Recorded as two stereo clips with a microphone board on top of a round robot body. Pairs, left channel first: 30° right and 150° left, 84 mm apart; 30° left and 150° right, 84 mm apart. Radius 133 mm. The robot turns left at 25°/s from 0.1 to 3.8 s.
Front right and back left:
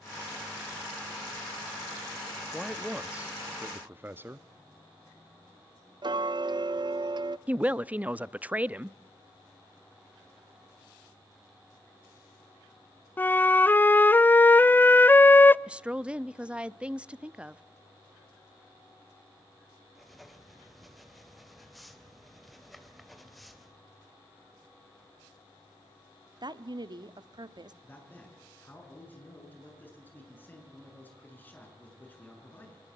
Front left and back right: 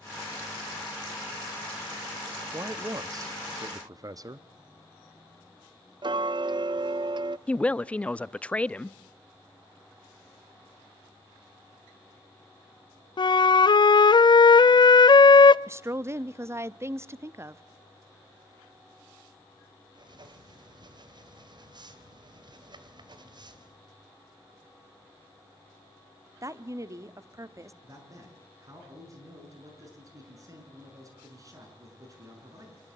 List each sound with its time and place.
2.5 s a man speaking: 125° right, 0.9 m; by 4.5 s 155° right, 0.9 m
6.0 s ticking: straight behind, 0.6 m
7.5 s a woman speaking: 95° left, 0.7 m
13.2 s a flute: 35° left, 0.6 m
15.7 s a woman speaking: 145° right, 0.8 m
19.9 s writing: 120° right, 2.5 m
26.4 s a woman speaking: 165° left, 1.3 m
27.8 s a man speaking: 100° right, 6.5 m